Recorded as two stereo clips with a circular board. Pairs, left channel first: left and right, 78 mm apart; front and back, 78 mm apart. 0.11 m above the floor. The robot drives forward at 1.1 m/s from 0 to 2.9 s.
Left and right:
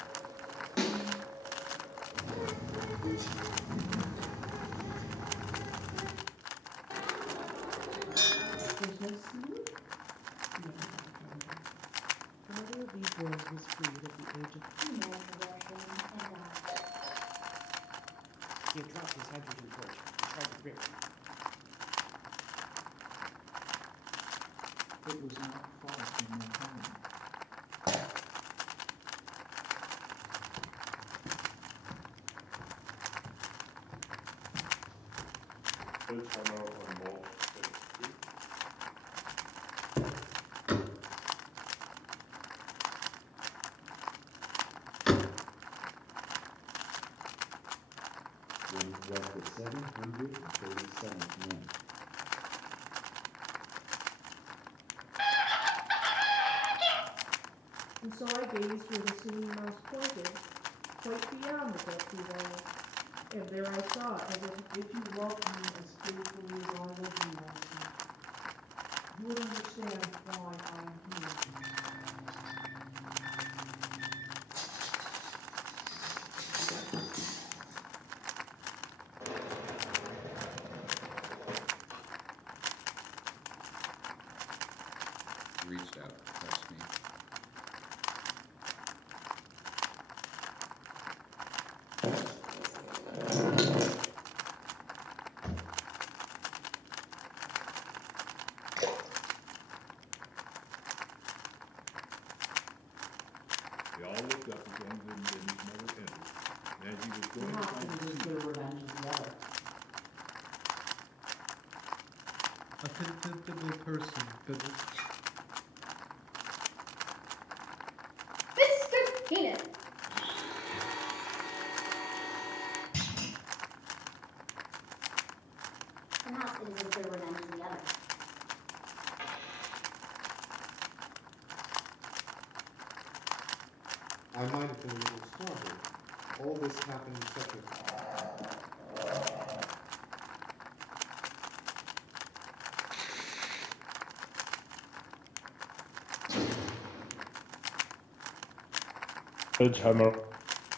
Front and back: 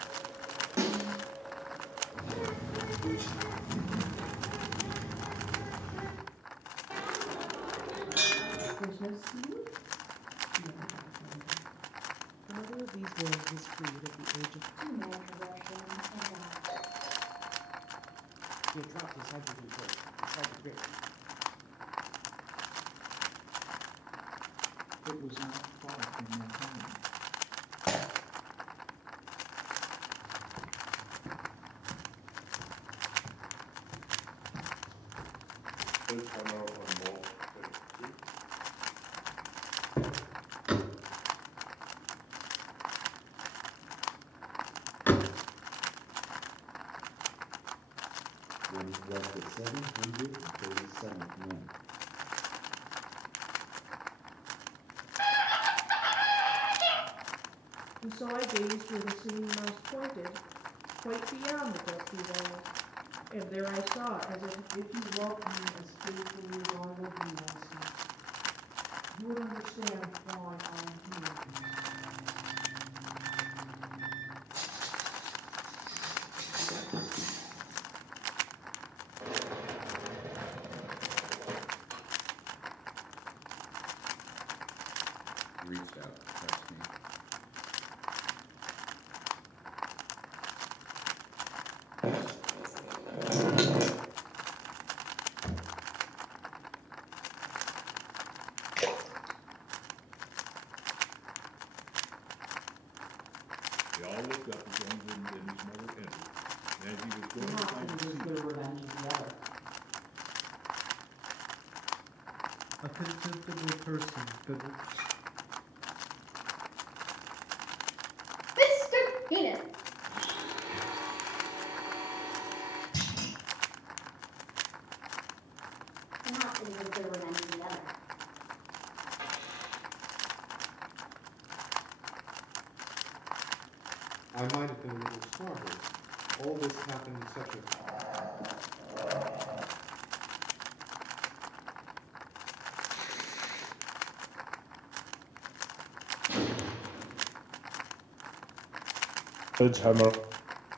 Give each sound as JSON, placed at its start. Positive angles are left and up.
{"t": 0.8, "sound": "a snare drum", "azimuth_deg": 170, "distance_m": 2.0}
{"t": 2.1, "sound": "a bird", "azimuth_deg": -45, "distance_m": 4.0}
{"t": 6.9, "sound": "a bell", "azimuth_deg": -115, "distance_m": 3.0}
{"t": 8.8, "sound": "a woman speaking", "azimuth_deg": 0, "distance_m": 4.5}
{"t": 12.5, "sound": "a woman speaking", "azimuth_deg": 80, "distance_m": 1.2}
{"t": 14.8, "sound": "a woman speaking", "azimuth_deg": -140, "distance_m": 4.5}
{"t": 16.7, "sound": "a doorbell", "azimuth_deg": -25, "distance_m": 5.5}
{"t": 18.7, "sound": "a man speaking", "azimuth_deg": 0, "distance_m": 2.0}
{"t": 25.1, "sound": "a woman speaking", "azimuth_deg": 40, "distance_m": 1.9}
{"t": 27.9, "sound": "breaking glass", "azimuth_deg": -80, "distance_m": 2.0}
{"t": 30.2, "sound": "footsteps", "azimuth_deg": -100, "distance_m": 2.0}
{"t": 36.1, "sound": "hammering", "azimuth_deg": -10, "distance_m": 4.0}
{"t": 40.7, "sound": "a door slam", "azimuth_deg": -125, "distance_m": 1.3}
{"t": 45.1, "sound": "a door slam", "azimuth_deg": 10, "distance_m": 0.8}
{"t": 48.7, "sound": "a man speaking", "azimuth_deg": -155, "distance_m": 2.5}
{"t": 55.2, "sound": "a scream", "azimuth_deg": 0, "distance_m": 1.4}
{"t": 58.0, "sound": "a woman speaking", "azimuth_deg": -65, "distance_m": 1.4}
{"t": 64.7, "sound": "a woman speaking", "azimuth_deg": -170, "distance_m": 6.0}
{"t": 71.5, "sound": "a microwave", "azimuth_deg": 175, "distance_m": 8.0}
{"t": 74.5, "sound": "cutlery clinking", "azimuth_deg": -145, "distance_m": 4.5}
{"t": 79.2, "sound": "a rattle", "azimuth_deg": -135, "distance_m": 4.0}
{"t": 85.6, "sound": "a man speaking", "azimuth_deg": 0, "distance_m": 1.4}
{"t": 92.0, "sound": "dripping", "azimuth_deg": -135, "distance_m": 2.0}
{"t": 95.4, "sound": "a thud", "azimuth_deg": 5, "distance_m": 7.0}
{"t": 98.8, "sound": "a splash", "azimuth_deg": -85, "distance_m": 1.4}
{"t": 104.0, "sound": "a man speaking", "azimuth_deg": 135, "distance_m": 1.5}
{"t": 107.4, "sound": "a woman speaking", "azimuth_deg": -160, "distance_m": 4.0}
{"t": 112.8, "sound": "a man speaking", "azimuth_deg": -165, "distance_m": 1.6}
{"t": 114.8, "sound": "a clink", "azimuth_deg": -170, "distance_m": 5.0}
{"t": 118.6, "sound": "a shout", "azimuth_deg": -40, "distance_m": 2.5}
{"t": 120.1, "sound": "a blender", "azimuth_deg": 180, "distance_m": 5.5}
{"t": 122.9, "sound": "a clunk", "azimuth_deg": 15, "distance_m": 7.0}
{"t": 126.2, "sound": "a woman speaking", "azimuth_deg": 5, "distance_m": 6.0}
{"t": 129.2, "sound": "a dropped coin", "azimuth_deg": -155, "distance_m": 6.5}
{"t": 134.3, "sound": "a man speaking", "azimuth_deg": 45, "distance_m": 2.0}
{"t": 137.7, "sound": "breathing", "azimuth_deg": 175, "distance_m": 7.5}
{"t": 142.9, "sound": "tearing paper", "azimuth_deg": -5, "distance_m": 1.4}
{"t": 146.3, "sound": "an explosion", "azimuth_deg": -120, "distance_m": 5.0}
{"t": 149.6, "sound": "hammering", "azimuth_deg": 155, "distance_m": 0.9}